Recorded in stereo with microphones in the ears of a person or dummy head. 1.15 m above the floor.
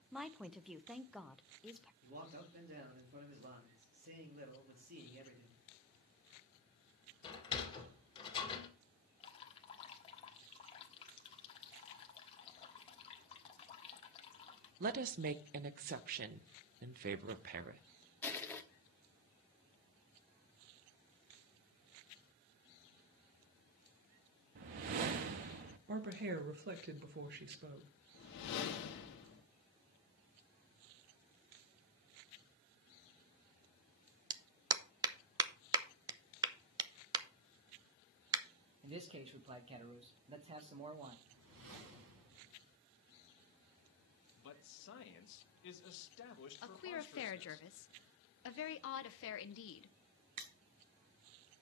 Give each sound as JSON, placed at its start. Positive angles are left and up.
{"t": 0.1, "sound": "a woman speaking", "side_deg": -5, "distance_m": 0.6}
{"t": 2.0, "sound": "a man speaking", "side_deg": -45, "distance_m": 2.5}
{"t": 7.2, "sound": "a sliding door", "side_deg": 30, "distance_m": 2.0}
{"t": 9.2, "sound": "dripping", "side_deg": 35, "distance_m": 1.3}
{"t": 14.8, "sound": "a woman speaking", "side_deg": -45, "distance_m": 0.8}
{"t": 18.2, "sound": "crushing", "side_deg": 15, "distance_m": 1.1}
{"t": 24.6, "sound": "a whoosh", "side_deg": -35, "distance_m": 0.6}
{"t": 25.9, "sound": "a woman speaking", "side_deg": -50, "distance_m": 1.2}
{"t": 28.1, "sound": "a whoosh", "side_deg": 60, "distance_m": 1.4}
{"t": 34.3, "sound": "a clap", "side_deg": -15, "distance_m": 0.6}
{"t": 38.8, "sound": "a man speaking", "side_deg": -35, "distance_m": 0.8}
{"t": 41.3, "sound": "a whoosh", "side_deg": -70, "distance_m": 2.5}
{"t": 44.4, "sound": "a man speaking", "side_deg": 65, "distance_m": 1.1}
{"t": 46.6, "sound": "a woman speaking", "side_deg": 65, "distance_m": 0.7}
{"t": 50.4, "sound": "crushing", "side_deg": -30, "distance_m": 0.8}